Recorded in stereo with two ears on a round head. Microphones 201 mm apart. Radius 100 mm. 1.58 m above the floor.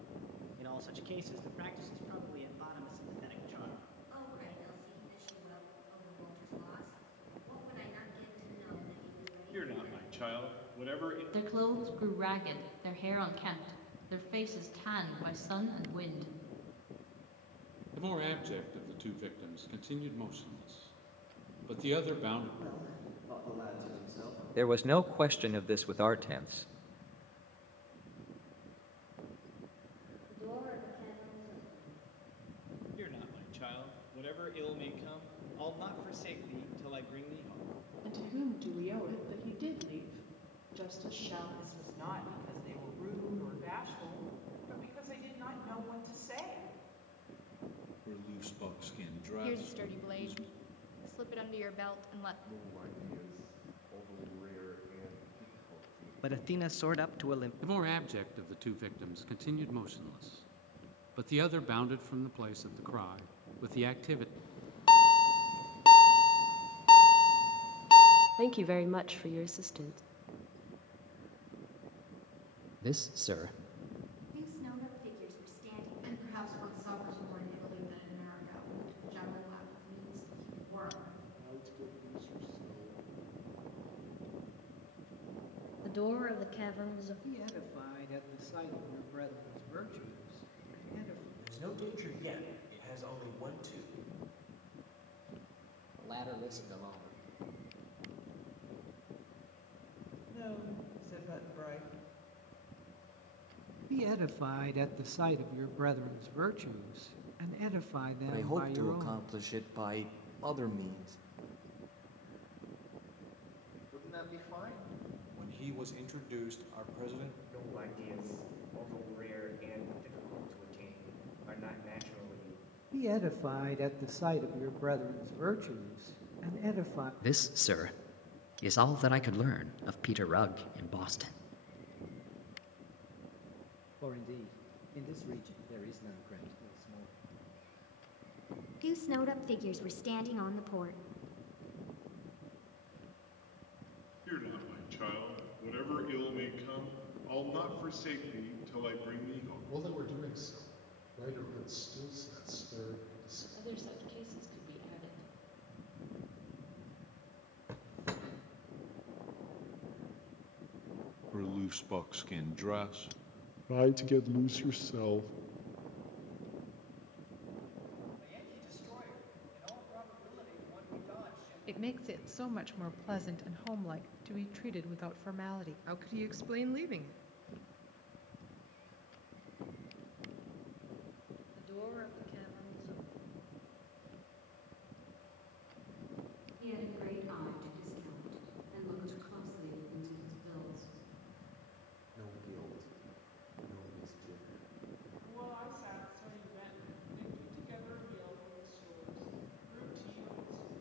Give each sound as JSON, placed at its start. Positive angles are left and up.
{"t": 0.6, "sound": "a man speaking", "side_deg": -50, "distance_m": 0.7}
{"t": 4.1, "sound": "a woman speaking", "side_deg": -75, "distance_m": 7.0}
{"t": 9.5, "sound": "a man speaking", "side_deg": -5, "distance_m": 4.0}
{"t": 11.3, "sound": "a woman speaking", "side_deg": -80, "distance_m": 2.5}
{"t": 18.0, "sound": "a man speaking", "side_deg": -25, "distance_m": 1.8}
{"t": 22.6, "sound": "a man speaking", "side_deg": -10, "distance_m": 5.0}
{"t": 24.6, "sound": "a man speaking", "side_deg": -10, "distance_m": 0.5}
{"t": 30.3, "sound": "a woman speaking", "side_deg": -20, "distance_m": 4.5}
{"t": 33.0, "sound": "a man speaking", "side_deg": 30, "distance_m": 2.0}
{"t": 38.0, "sound": "a woman speaking", "side_deg": -20, "distance_m": 3.0}
{"t": 41.6, "sound": "a woman speaking", "side_deg": -10, "distance_m": 6.5}
{"t": 48.0, "sound": "a man speaking", "side_deg": 40, "distance_m": 2.5}
{"t": 49.4, "sound": "a woman speaking", "side_deg": 60, "distance_m": 1.3}
{"t": 52.5, "sound": "a man speaking", "side_deg": -5, "distance_m": 2.5}
{"t": 56.2, "sound": "a man speaking", "side_deg": 60, "distance_m": 0.5}
{"t": 57.6, "sound": "a man speaking", "side_deg": -75, "distance_m": 0.5}
{"t": 64.4, "sound": "a bell", "side_deg": 20, "distance_m": 0.9}
{"t": 68.4, "sound": "a woman speaking", "side_deg": -5, "distance_m": 0.8}
{"t": 72.8, "sound": "a man speaking", "side_deg": -20, "distance_m": 0.6}
{"t": 74.3, "sound": "a woman speaking", "side_deg": -85, "distance_m": 4.0}
{"t": 76.0, "sound": "a woman speaking", "side_deg": -70, "distance_m": 8.5}
{"t": 81.4, "sound": "a man speaking", "side_deg": -25, "distance_m": 3.0}
{"t": 85.8, "sound": "a woman speaking", "side_deg": 50, "distance_m": 2.5}
{"t": 87.2, "sound": "a man speaking", "side_deg": 60, "distance_m": 3.0}
{"t": 91.4, "sound": "a man speaking", "side_deg": -15, "distance_m": 6.0}
{"t": 96.0, "sound": "a man speaking", "side_deg": -15, "distance_m": 2.5}
{"t": 100.3, "sound": "a woman speaking", "side_deg": 10, "distance_m": 5.5}
{"t": 103.9, "sound": "a man speaking", "side_deg": -80, "distance_m": 0.8}
{"t": 108.3, "sound": "a man speaking", "side_deg": -15, "distance_m": 1.1}
{"t": 113.9, "sound": "a man speaking", "side_deg": 10, "distance_m": 4.5}
{"t": 115.4, "sound": "a man speaking", "side_deg": -30, "distance_m": 1.8}
{"t": 117.5, "sound": "a man speaking", "side_deg": -5, "distance_m": 6.5}
{"t": 122.9, "sound": "a man speaking", "side_deg": -15, "distance_m": 1.3}
{"t": 127.2, "sound": "a man speaking", "side_deg": 55, "distance_m": 0.8}
{"t": 134.0, "sound": "a man speaking", "side_deg": 35, "distance_m": 1.2}
{"t": 138.8, "sound": "a woman speaking", "side_deg": 70, "distance_m": 1.4}
{"t": 144.3, "sound": "a man speaking", "side_deg": 55, "distance_m": 4.5}
{"t": 149.7, "sound": "a man speaking", "side_deg": -20, "distance_m": 5.5}
{"t": 153.6, "sound": "a woman speaking", "side_deg": -20, "distance_m": 5.0}
{"t": 157.7, "sound": "a drawer", "side_deg": -10, "distance_m": 1.3}
{"t": 161.3, "sound": "a man speaking", "side_deg": -5, "distance_m": 0.6}
{"t": 163.7, "sound": "a man speaking", "side_deg": 40, "distance_m": 0.8}
{"t": 168.2, "sound": "a woman speaking", "side_deg": -15, "distance_m": 8.0}
{"t": 171.7, "sound": "a woman speaking", "side_deg": -5, "distance_m": 1.1}
{"t": 175.9, "sound": "a woman speaking", "side_deg": -50, "distance_m": 0.6}
{"t": 181.6, "sound": "a woman speaking", "side_deg": 50, "distance_m": 3.0}
{"t": 186.6, "sound": "a woman speaking", "side_deg": -80, "distance_m": 4.5}
{"t": 192.1, "sound": "a man speaking", "side_deg": -20, "distance_m": 3.0}
{"t": 195.2, "sound": "a woman speaking", "side_deg": -25, "distance_m": 8.0}